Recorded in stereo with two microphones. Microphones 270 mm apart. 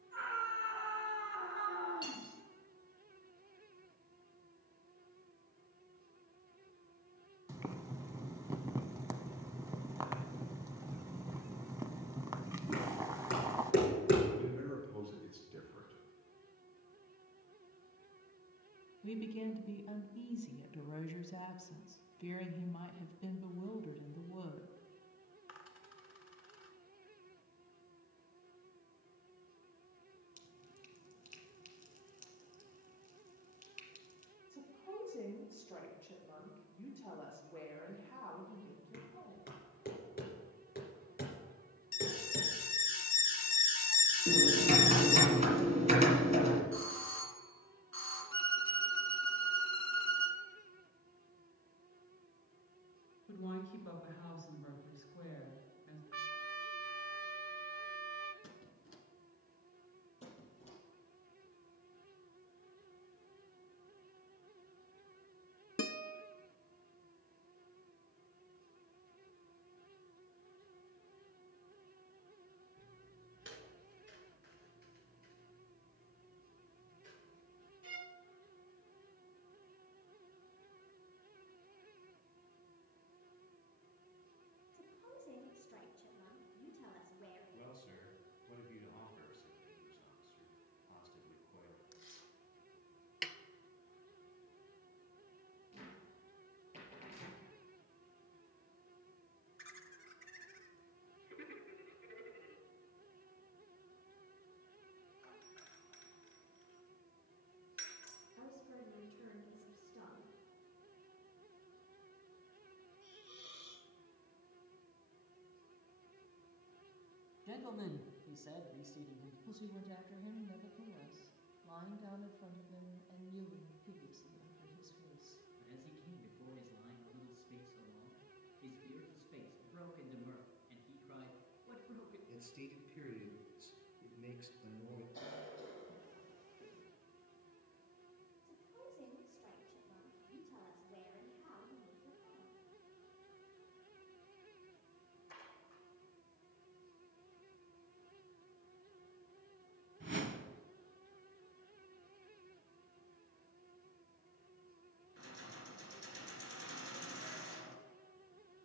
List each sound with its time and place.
0.1 s a scream: 40° right (ahead or behind), 4 m
2.0 s cutlery clinking: 15° left (ahead or behind), 4 m
7.5 s boiling: 10° right (ahead or behind), 0.6 m
12.7 s knocking: 40° left (ahead or behind), 5.5 m
14.3 s a man speaking: 20° right (ahead or behind), 3.5 m
19.0 s a woman speaking: 25° left (ahead or behind), 1.0 m
25.5 s a dropped coin: 65° left (ahead or behind), 1.0 m
30.4 s dripping: 30° left (ahead or behind), 1.5 m
34.5 s a woman speaking: 10° left (ahead or behind), 4.5 m
38.9 s knocking: 35° left (ahead or behind), 3 m
41.9 s an alarm: 30° left (ahead or behind), 1.0 m
44.3 s typing on a keyboard: 25° right (ahead or behind), 2.5 m
46.7 s a doorbell: 50° right (ahead or behind), 4 m
48.3 s a violin: 20° left (ahead or behind), 1.8 m
53.3 s a woman speaking: 65° left (ahead or behind), 3 m
56.1 s a trumpet: 55° right (ahead or behind), 0.5 m
58.4 s a squeak: 55° left (ahead or behind), 1.5 m
60.2 s a squeak: 25° left (ahead or behind), 4 m
65.8 s a guitar: 80° left, 0.6 m
72.8 s footsteps: 55° right (ahead or behind), 2 m; by 77.7 s 25° right (ahead or behind), 7 m
77.8 s a violin: 60° right (ahead or behind), 0.8 m
84.7 s a woman speaking: 40° left (ahead or behind), 3.5 m
87.5 s a man speaking: 35° left (ahead or behind), 1.9 m
91.9 s tearing paper: 45° left (ahead or behind), 2.5 m
93.2 s a snare drum: centre (ahead or behind), 0.7 m
95.7 s a cupboard door: 25° right (ahead or behind), 4 m
99.6 s laughter: 45° right (ahead or behind), 1.5 m
105.2 s a doorbell: 55° left (ahead or behind), 3 m
108.4 s a woman speaking: 55° right (ahead or behind), 4 m
113.0 s a hiss: 40° left (ahead or behind), 1.9 m
117.5 s a man speaking: 10° right (ahead or behind), 1.4 m
119.5 s a woman speaking: 15° right (ahead or behind), 1.1 m
125.6 s a man speaking: 45° right (ahead or behind), 1.8 m
132.3 s a man speaking: 35° right (ahead or behind), 2 m
135.1 s a cough: 45° left (ahead or behind), 4.5 m
138.4 s a woman speaking: centre (ahead or behind), 5 m
145.3 s dishes clattering: 35° left (ahead or behind), 6 m
150.0 s a whoosh: 45° right (ahead or behind), 0.6 m
155.2 s keys jangling: 60° right (ahead or behind), 2.5 m